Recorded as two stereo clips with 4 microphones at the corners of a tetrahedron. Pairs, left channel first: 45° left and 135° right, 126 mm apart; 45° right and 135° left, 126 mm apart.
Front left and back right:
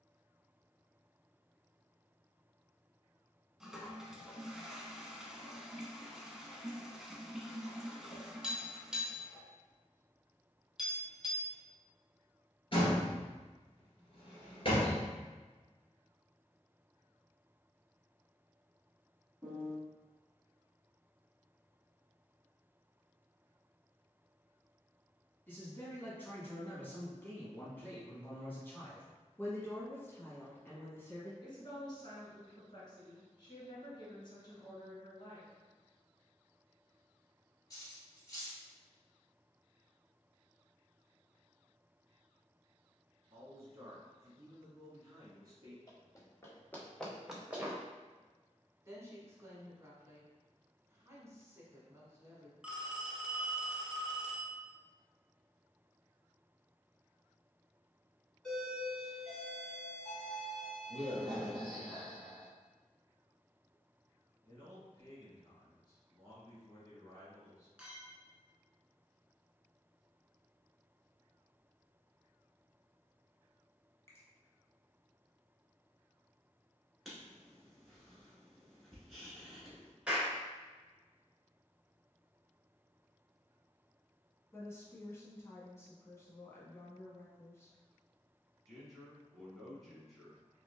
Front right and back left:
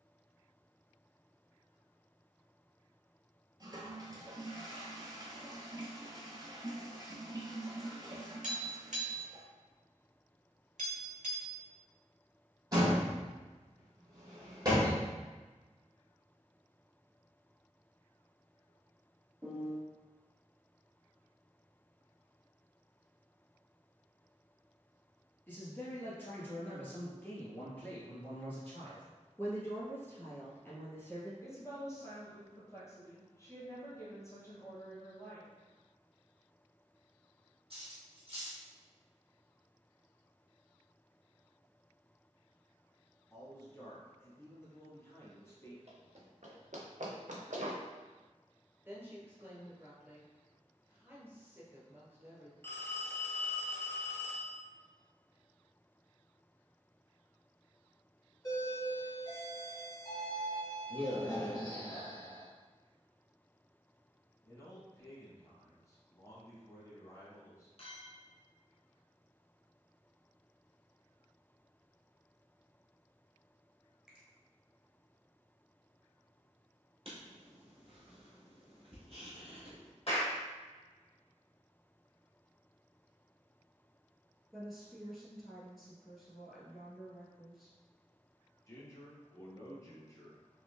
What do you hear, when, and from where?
3.6 s a toilet flushing: 140° left, 0.6 m
8.4 s tapping: 140° left, 0.9 m
12.7 s a door slam: 85° left, 1.7 m
19.4 s a piano: straight behind, 0.9 m
25.5 s a man speaking: straight ahead, 1.5 m
29.4 s a woman speaking: straight ahead, 1.2 m
31.4 s a woman speaking: 10° left, 1.7 m
37.7 s cutlery clinking: 105° left, 1.9 m
43.3 s a man speaking: 100° right, 1.8 m
45.9 s running footsteps: 105° left, 1.9 m; by 47.8 s 155° left, 1.3 m
48.9 s a woman speaking: 175° right, 1.2 m
52.6 s a phone ringing: 70° right, 0.6 m
58.4 s a doorbell: 35° right, 1.6 m
64.4 s a man speaking: 5° left, 1.9 m
67.8 s a clink: 55° right, 1.2 m
74.1 s a finger snap: 60° left, 1.1 m
77.0 s writing: 135° left, 1.6 m
80.1 s a clap: 55° right, 1.7 m
84.5 s a woman speaking: 45° left, 1.1 m
88.7 s a man speaking: 40° right, 1.3 m